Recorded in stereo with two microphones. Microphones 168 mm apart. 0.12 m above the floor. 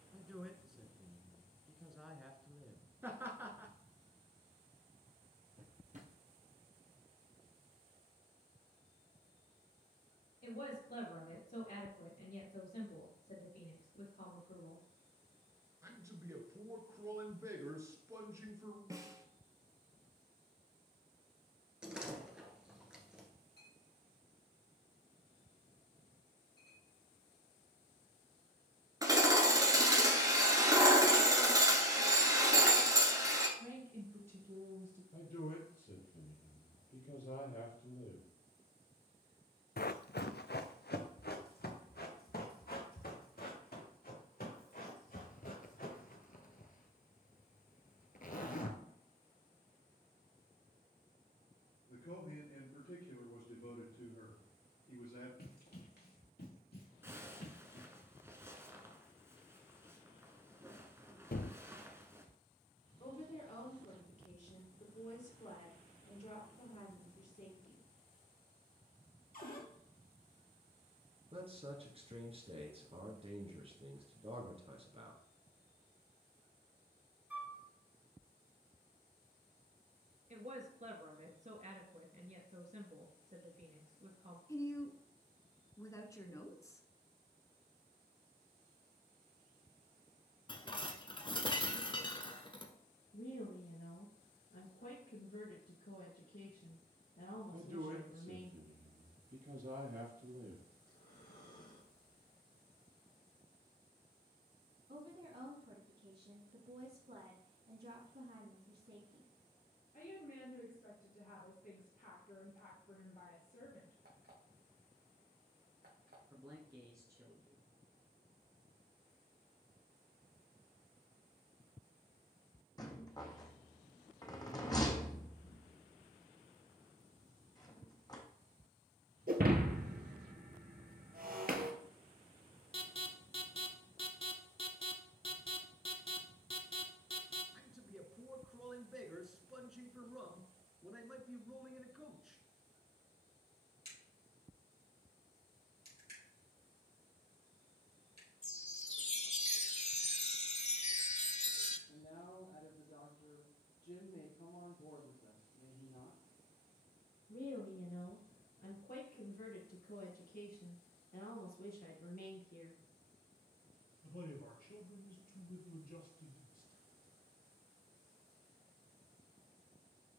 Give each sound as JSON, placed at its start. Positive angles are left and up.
{"t": 0.1, "sound": "a man speaking", "side_deg": 0, "distance_m": 1.1}
{"t": 3.0, "sound": "laughter", "side_deg": -15, "distance_m": 1.3}
{"t": 5.6, "sound": "a drawer", "side_deg": -50, "distance_m": 1.5}
{"t": 10.4, "sound": "a woman speaking", "side_deg": 65, "distance_m": 4.5}
{"t": 15.8, "sound": "a man speaking", "side_deg": -20, "distance_m": 1.8}
{"t": 18.9, "sound": "a snare drum", "side_deg": -20, "distance_m": 0.8}
{"t": 21.8, "sound": "a door slam", "side_deg": -5, "distance_m": 1.6}
{"t": 23.6, "sound": "a clink", "side_deg": 75, "distance_m": 2.5}
{"t": 29.0, "sound": "hammering", "side_deg": -20, "distance_m": 1.5}
{"t": 33.6, "sound": "a woman speaking", "side_deg": -45, "distance_m": 2.5}
{"t": 35.1, "sound": "a man speaking", "side_deg": 55, "distance_m": 3.5}
{"t": 39.8, "sound": "running footsteps", "side_deg": 65, "distance_m": 0.5}
{"t": 45.1, "sound": "a zipper", "side_deg": 55, "distance_m": 1.0}
{"t": 51.9, "sound": "a man speaking", "side_deg": 70, "distance_m": 4.5}
{"t": 55.4, "sound": "running footsteps", "side_deg": 75, "distance_m": 3.5}
{"t": 57.0, "sound": "a zipper", "side_deg": -15, "distance_m": 1.2}
{"t": 61.3, "sound": "a gunshot", "side_deg": 65, "distance_m": 0.5}
{"t": 63.0, "sound": "a woman speaking", "side_deg": 45, "distance_m": 3.0}
{"t": 69.3, "sound": "a cupboard door", "side_deg": 60, "distance_m": 2.5}
{"t": 71.3, "sound": "a man speaking", "side_deg": -40, "distance_m": 1.4}
{"t": 77.3, "sound": "a flute", "side_deg": -10, "distance_m": 1.3}
{"t": 80.3, "sound": "a woman speaking", "side_deg": -45, "distance_m": 1.9}
{"t": 84.5, "sound": "a woman speaking", "side_deg": 20, "distance_m": 1.1}
{"t": 90.5, "sound": "dishes clattering", "side_deg": 30, "distance_m": 0.8}
{"t": 93.1, "sound": "a woman speaking", "side_deg": 70, "distance_m": 4.0}
{"t": 97.5, "sound": "a man speaking", "side_deg": -55, "distance_m": 3.5}
{"t": 100.8, "sound": "breathing", "side_deg": 70, "distance_m": 3.0}
{"t": 104.9, "sound": "a woman speaking", "side_deg": -75, "distance_m": 4.5}
{"t": 109.9, "sound": "a woman speaking", "side_deg": 55, "distance_m": 2.5}
{"t": 114.0, "sound": "an alarm clock", "side_deg": -75, "distance_m": 2.5}
{"t": 116.3, "sound": "a man speaking", "side_deg": -20, "distance_m": 1.8}
{"t": 122.8, "sound": "a rattle", "side_deg": 25, "distance_m": 1.2}
{"t": 129.3, "sound": "breaking glass", "side_deg": -65, "distance_m": 1.1}
{"t": 132.7, "sound": "an alarm", "side_deg": 30, "distance_m": 1.0}
{"t": 137.5, "sound": "a man speaking", "side_deg": -5, "distance_m": 1.4}
{"t": 143.8, "sound": "a crack", "side_deg": -70, "distance_m": 4.0}
{"t": 148.4, "sound": "a chime", "side_deg": 45, "distance_m": 0.5}
{"t": 151.9, "sound": "a man speaking", "side_deg": 70, "distance_m": 3.5}
{"t": 157.3, "sound": "a woman speaking", "side_deg": 65, "distance_m": 3.0}
{"t": 164.0, "sound": "a man speaking", "side_deg": 60, "distance_m": 3.5}